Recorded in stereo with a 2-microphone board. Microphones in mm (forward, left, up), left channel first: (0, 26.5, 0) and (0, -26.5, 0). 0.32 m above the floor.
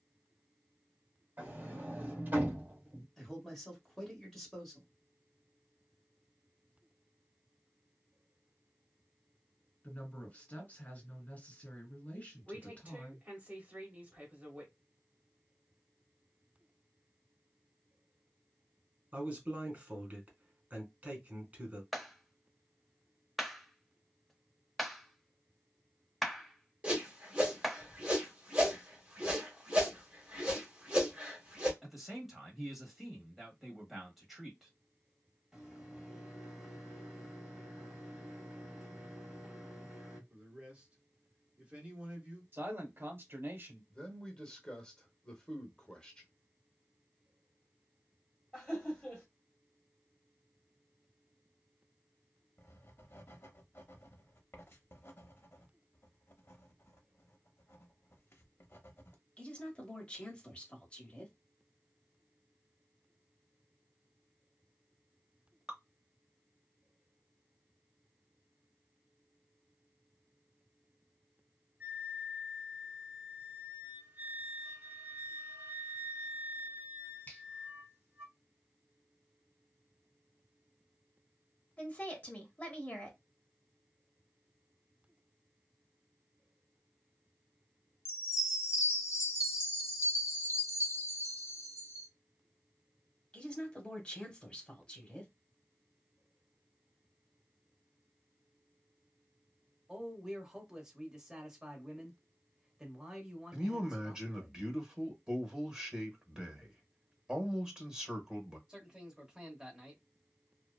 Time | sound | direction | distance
1.4 | a sliding door | 40° right (ahead or behind) | 1.4 m
3.2 | a man speaking | 5° left (ahead or behind) | 1.4 m
9.8 | a woman speaking | 30° left (ahead or behind) | 1.9 m
12.5 | a woman speaking | 30° right (ahead or behind) | 1.5 m
19.1 | a man speaking | 30° right (ahead or behind) | 1.2 m
21.9 | a clap | centre (ahead or behind) | 0.7 m
26.8 | a whoosh | 20° right (ahead or behind) | 1.3 m
31.8 | a man speaking | 5° right (ahead or behind) | 1.3 m
35.5 | a microwave | 10° right (ahead or behind) | 1.0 m
40.3 | a man speaking | 25° right (ahead or behind) | 1.5 m
42.5 | a man speaking | 45° right (ahead or behind) | 1.2 m
43.9 | a man speaking | 20° left (ahead or behind) | 0.9 m
48.5 | laughter | 15° left (ahead or behind) | 1.4 m
52.6 | writing | 50° left (ahead or behind) | 0.7 m
59.4 | a woman speaking | 25° left (ahead or behind) | 1.2 m
65.7 | dripping | 20° right (ahead or behind) | 0.8 m
71.8 | a flute | 40° right (ahead or behind) | 1.0 m
77.3 | a finger snap | 30° left (ahead or behind) | 1.8 m
81.8 | a woman speaking | 30° left (ahead or behind) | 1.1 m
88.0 | a chime | 60° left (ahead or behind) | 0.7 m
93.3 | a woman speaking | 20° left (ahead or behind) | 1.4 m
99.9 | a man speaking | 10° right (ahead or behind) | 1.0 m
103.5 | a man speaking | 15° right (ahead or behind) | 1.0 m
108.7 | a man speaking | 15° right (ahead or behind) | 1.2 m